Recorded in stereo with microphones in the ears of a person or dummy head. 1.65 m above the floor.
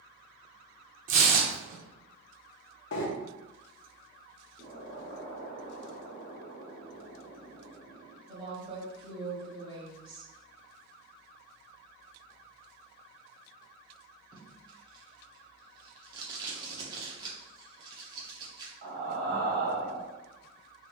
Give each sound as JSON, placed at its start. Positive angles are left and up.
{"t": 1.1, "sound": "tearing paper", "side_deg": -40, "distance_m": 0.6}
{"t": 2.9, "sound": "breathing", "side_deg": 70, "distance_m": 0.5}
{"t": 4.6, "sound": "an explosion", "side_deg": 25, "distance_m": 0.8}
{"t": 8.3, "sound": "a woman speaking", "side_deg": -30, "distance_m": 1.7}
{"t": 14.3, "sound": "tape being pulled", "side_deg": -25, "distance_m": 0.7}
{"t": 18.8, "sound": "breathing", "side_deg": -70, "distance_m": 1.3}